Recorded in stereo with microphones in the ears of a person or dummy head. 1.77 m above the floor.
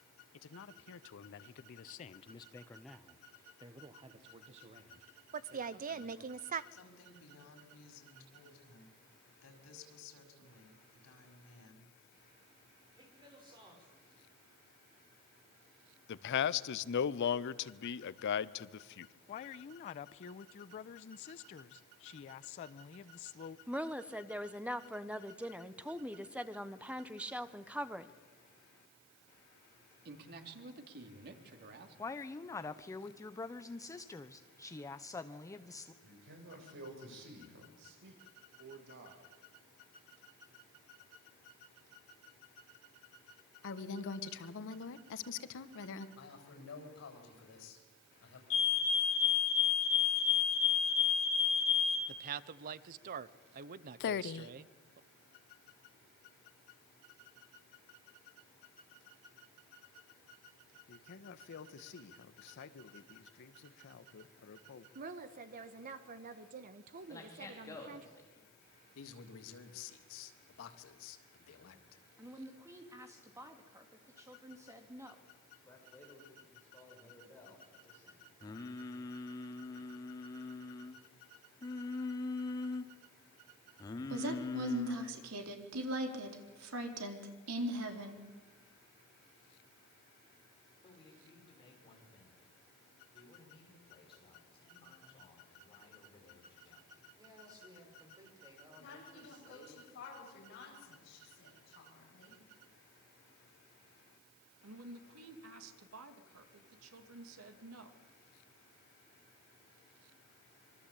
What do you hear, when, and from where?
0.3 s a man speaking: 80° left, 1.7 m; by 6.3 s 50° right (ahead or behind), 3 m
5.3 s a woman speaking: 40° right (ahead or behind), 0.9 m
6.7 s a woman speaking: 90° left, 6 m
12.9 s a man speaking: 20° right (ahead or behind), 6 m
16.1 s a man speaking: 65° left (ahead or behind), 1.0 m
19.3 s a woman speaking: 35° left (ahead or behind), 0.8 m
23.7 s a woman speaking: 5° right (ahead or behind), 1.2 m
30.1 s a man speaking: 55° right (ahead or behind), 3.5 m
32.0 s a woman speaking: 20° left (ahead or behind), 1.2 m
36.0 s a man speaking: 65° right (ahead or behind), 6.5 m
37.8 s a man speaking: 65° right (ahead or behind), 3 m
43.6 s a woman speaking: 75° left (ahead or behind), 2 m
46.2 s a man speaking: 80° left, 8.5 m
48.5 s a fire alarm: 75° left (ahead or behind), 5 m
52.1 s a man speaking: 50° right (ahead or behind), 1.1 m
54.0 s a woman speaking: 60° left (ahead or behind), 0.8 m
60.9 s a man speaking: 60° left (ahead or behind), 1.6 m
65.0 s a woman speaking: 45° right (ahead or behind), 1.3 m
67.1 s a man speaking: 20° left (ahead or behind), 4.5 m
69.0 s a man speaking: 80° left, 3 m
72.2 s a woman speaking: 15° right (ahead or behind), 3 m
75.7 s a man speaking: 15° left (ahead or behind), 6 m
78.4 s singing: 25° left (ahead or behind), 1.5 m
84.1 s a woman speaking: 75° right (ahead or behind), 4.5 m
90.8 s a man speaking: 30° left (ahead or behind), 7 m
97.2 s a man speaking: 20° right (ahead or behind), 6 m
98.8 s a woman speaking: 60° left (ahead or behind), 8.5 m
104.6 s a woman speaking: 85° right, 3 m